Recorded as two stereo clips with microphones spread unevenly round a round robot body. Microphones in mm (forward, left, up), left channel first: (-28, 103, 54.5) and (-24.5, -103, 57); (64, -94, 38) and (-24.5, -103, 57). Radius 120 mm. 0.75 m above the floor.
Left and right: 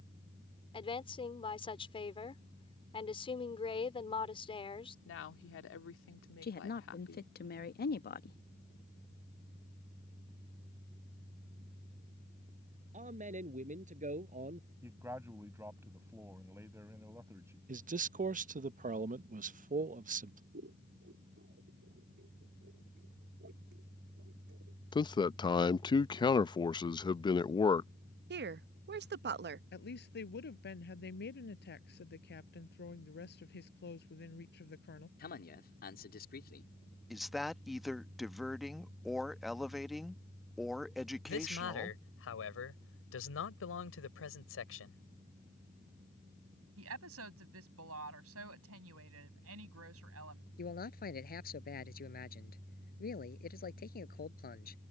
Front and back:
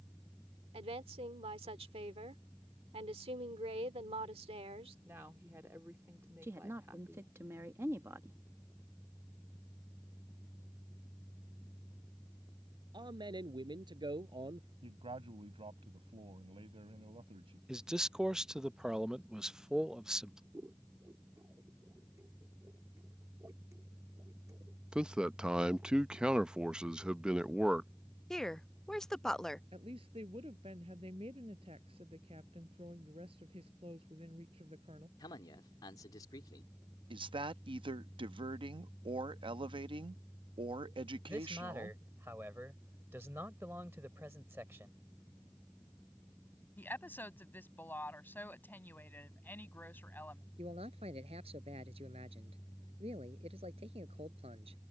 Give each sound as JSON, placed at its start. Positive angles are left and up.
{"t": 0.7, "sound": "a woman speaking", "azimuth_deg": 155}
{"t": 5.0, "sound": "a woman speaking", "azimuth_deg": 110}
{"t": 6.4, "sound": "a woman speaking", "azimuth_deg": 115}
{"t": 12.9, "sound": "a man speaking", "azimuth_deg": -145}
{"t": 14.8, "sound": "a man speaking", "azimuth_deg": -165}
{"t": 17.7, "sound": "a man speaking", "azimuth_deg": -75}
{"t": 20.5, "sound": "scissors", "azimuth_deg": -115}
{"t": 24.9, "sound": "a man speaking", "azimuth_deg": 85}
{"t": 28.3, "sound": "a woman speaking", "azimuth_deg": -70}
{"t": 29.7, "sound": "a woman speaking", "azimuth_deg": 130}
{"t": 35.2, "sound": "a man speaking", "azimuth_deg": 50}
{"t": 37.1, "sound": "a woman speaking", "azimuth_deg": 180}
{"t": 41.2, "sound": "a man speaking", "azimuth_deg": 110}
{"t": 46.8, "sound": "a woman speaking", "azimuth_deg": -65}
{"t": 50.6, "sound": "a man speaking", "azimuth_deg": 135}